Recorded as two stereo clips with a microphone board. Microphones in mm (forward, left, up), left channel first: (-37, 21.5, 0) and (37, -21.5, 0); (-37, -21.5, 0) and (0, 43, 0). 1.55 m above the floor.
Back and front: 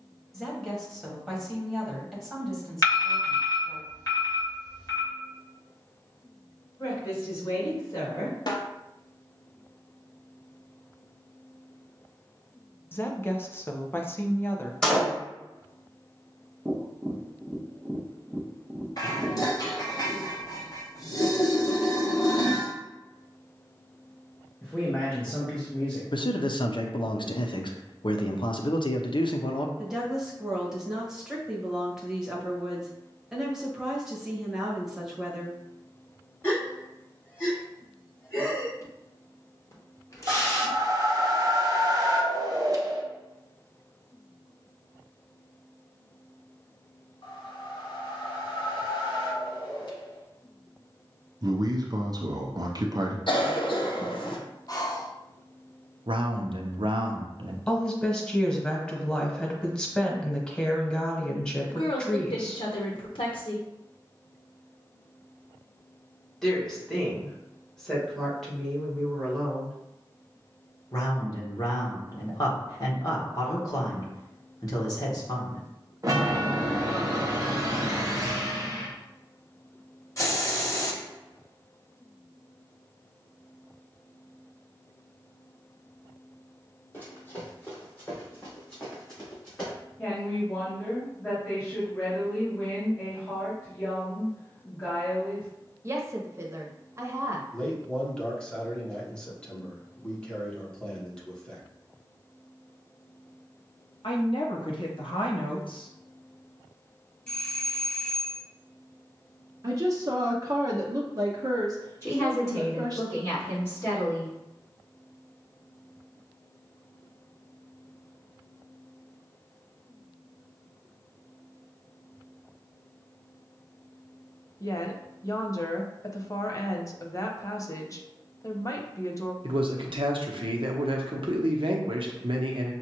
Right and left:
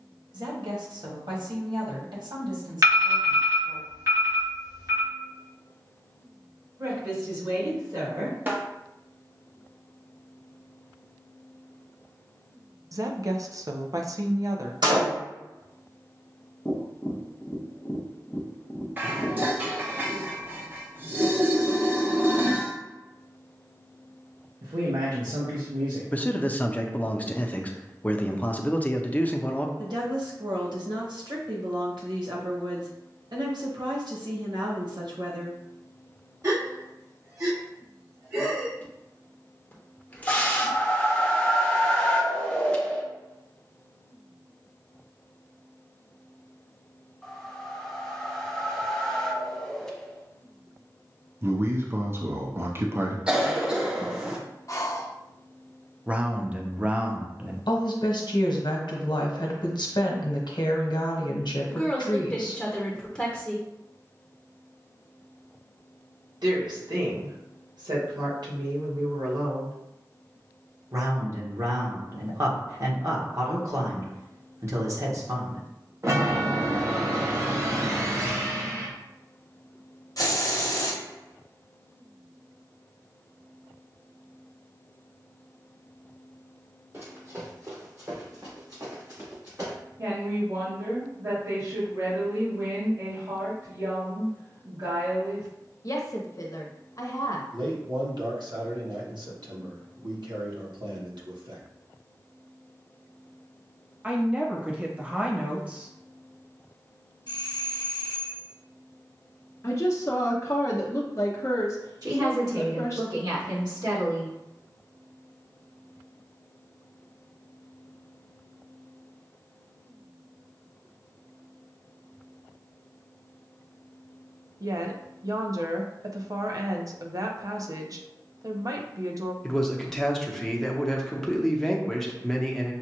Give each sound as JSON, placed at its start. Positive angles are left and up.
{"t": 0.3, "sound": "a woman speaking", "azimuth_deg": 60, "distance_m": 1.8}
{"t": 2.8, "sound": "an alarm", "azimuth_deg": 100, "distance_m": 2.0}
{"t": 6.8, "sound": "a woman speaking", "azimuth_deg": 95, "distance_m": 2.0}
{"t": 8.5, "sound": "a snare drum", "azimuth_deg": 120, "distance_m": 0.7}
{"t": 12.9, "sound": "a woman speaking", "azimuth_deg": 90, "distance_m": 0.6}
{"t": 14.8, "sound": "a door slam", "azimuth_deg": 65, "distance_m": 1.9}
{"t": 16.6, "sound": "tapping", "azimuth_deg": -80, "distance_m": 0.7}
{"t": 19.0, "sound": "dishes clattering", "azimuth_deg": 115, "distance_m": 0.9}
{"t": 24.6, "sound": "a man speaking", "azimuth_deg": 75, "distance_m": 0.9}
{"t": 26.1, "sound": "a man speaking", "azimuth_deg": 170, "distance_m": 0.6}
{"t": 29.8, "sound": "a woman speaking", "azimuth_deg": 55, "distance_m": 1.4}
{"t": 36.4, "sound": "a gasp", "azimuth_deg": 90, "distance_m": 2.0}
{"t": 38.8, "sound": "a splash", "azimuth_deg": 180, "distance_m": 0.9}
{"t": 40.3, "sound": "a whoosh", "azimuth_deg": -50, "distance_m": 0.8}
{"t": 47.2, "sound": "a whoosh", "azimuth_deg": 155, "distance_m": 1.1}
{"t": 51.4, "sound": "a man speaking", "azimuth_deg": 5, "distance_m": 0.5}
{"t": 53.3, "sound": "a cough", "azimuth_deg": 135, "distance_m": 1.1}
{"t": 54.7, "sound": "breathing", "azimuth_deg": -165, "distance_m": 0.6}
{"t": 56.1, "sound": "a man speaking", "azimuth_deg": -10, "distance_m": 0.7}
{"t": 57.7, "sound": "a woman speaking", "azimuth_deg": -130, "distance_m": 1.0}
{"t": 61.7, "sound": "a woman speaking", "azimuth_deg": 155, "distance_m": 0.7}
{"t": 66.4, "sound": "a woman speaking", "azimuth_deg": 65, "distance_m": 1.6}
{"t": 70.9, "sound": "a man speaking", "azimuth_deg": 105, "distance_m": 1.3}
{"t": 76.0, "sound": "a chime", "azimuth_deg": 15, "distance_m": 1.0}
{"t": 80.2, "sound": "a hiss", "azimuth_deg": -155, "distance_m": 0.9}
{"t": 86.9, "sound": "running footsteps", "azimuth_deg": 100, "distance_m": 2.0}
{"t": 90.0, "sound": "a woman speaking", "azimuth_deg": 85, "distance_m": 1.8}
{"t": 95.8, "sound": "a woman speaking", "azimuth_deg": -85, "distance_m": 0.8}
{"t": 97.5, "sound": "a man speaking", "azimuth_deg": 70, "distance_m": 1.3}
{"t": 104.0, "sound": "a woman speaking", "azimuth_deg": 130, "distance_m": 1.1}
{"t": 107.3, "sound": "a doorbell", "azimuth_deg": -130, "distance_m": 1.1}
{"t": 109.6, "sound": "a woman speaking", "azimuth_deg": -70, "distance_m": 0.5}
{"t": 112.0, "sound": "a woman speaking", "azimuth_deg": 90, "distance_m": 2.0}
{"t": 124.6, "sound": "a woman speaking", "azimuth_deg": 100, "distance_m": 0.7}
{"t": 129.4, "sound": "a man speaking", "azimuth_deg": -35, "distance_m": 0.8}